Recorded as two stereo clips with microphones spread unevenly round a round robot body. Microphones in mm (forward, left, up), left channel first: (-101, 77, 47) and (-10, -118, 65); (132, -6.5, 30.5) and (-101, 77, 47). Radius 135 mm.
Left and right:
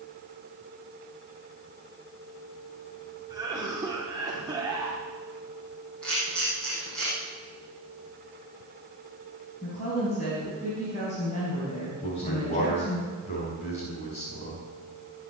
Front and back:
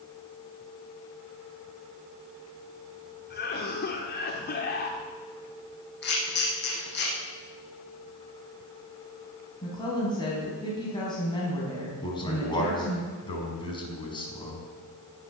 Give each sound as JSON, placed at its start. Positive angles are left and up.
{"t": 3.3, "sound": "a cough", "azimuth_deg": 10, "distance_m": 1.7}
{"t": 6.0, "sound": "a camera shutter", "azimuth_deg": 30, "distance_m": 7.0}
{"t": 9.6, "sound": "a woman speaking", "azimuth_deg": 50, "distance_m": 4.5}
{"t": 12.0, "sound": "a man speaking", "azimuth_deg": 50, "distance_m": 5.5}